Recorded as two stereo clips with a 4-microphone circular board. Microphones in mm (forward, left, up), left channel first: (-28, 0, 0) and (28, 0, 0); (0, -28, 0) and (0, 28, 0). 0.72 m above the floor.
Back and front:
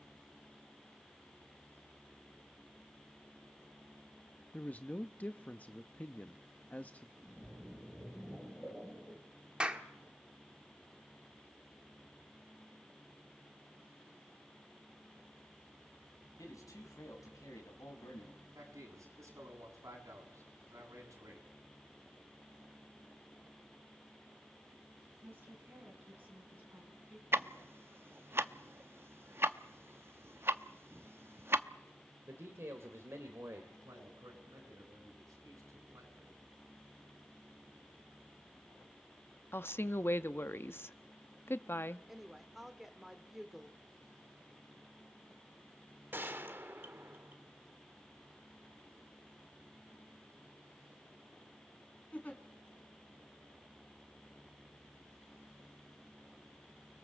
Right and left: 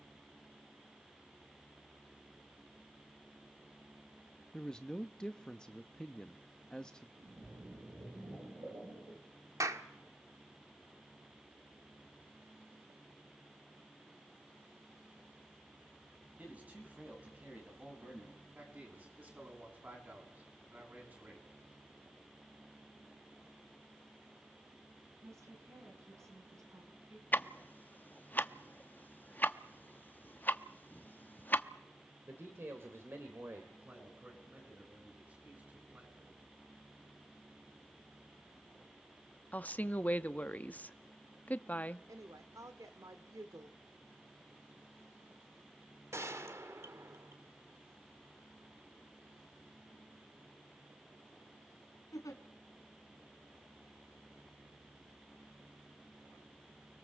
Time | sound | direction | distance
4.5 | a man speaking | 150° right | 0.7 m
7.2 | a splash | 95° left | 7 m
9.6 | a clap | 70° left | 1.5 m
16.4 | a man speaking | 155° left | 6 m
18.6 | a man speaking | 35° left | 7.5 m
25.2 | a woman speaking | 55° left | 6.5 m
27.3 | ticking | 35° right | 0.8 m
32.2 | a man speaking | 45° left | 2.5 m
33.7 | a man speaking | 30° left | 8 m
39.5 | a woman speaking | 145° right | 0.7 m
42.1 | a woman speaking | 85° left | 1.9 m
46.1 | a gunshot | 55° left | 1.6 m
52.1 | a giggle | 115° right | 3 m